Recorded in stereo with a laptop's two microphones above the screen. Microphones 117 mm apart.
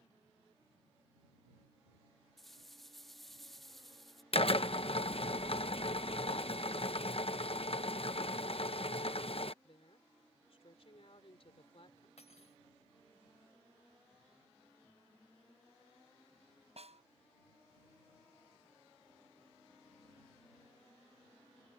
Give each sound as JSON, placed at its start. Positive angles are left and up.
{"t": 2.4, "sound": "a rattle", "side_deg": 0}
{"t": 4.3, "sound": "a drill", "side_deg": 55}
{"t": 9.6, "sound": "a woman speaking", "side_deg": 55}
{"t": 12.2, "sound": "cutlery clinking", "side_deg": 70}
{"t": 16.8, "sound": "a snare drum", "side_deg": -65}